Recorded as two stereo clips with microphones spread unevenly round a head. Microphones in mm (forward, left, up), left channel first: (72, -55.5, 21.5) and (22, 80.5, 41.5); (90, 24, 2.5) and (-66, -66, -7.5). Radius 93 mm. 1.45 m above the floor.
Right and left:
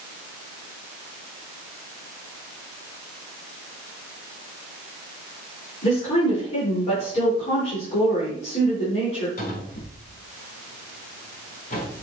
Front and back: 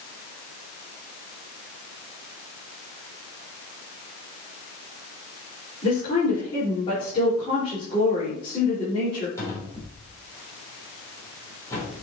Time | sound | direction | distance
5.8 | a woman speaking | 30° right | 4.5 m
9.4 | a cupboard door | 45° right | 4 m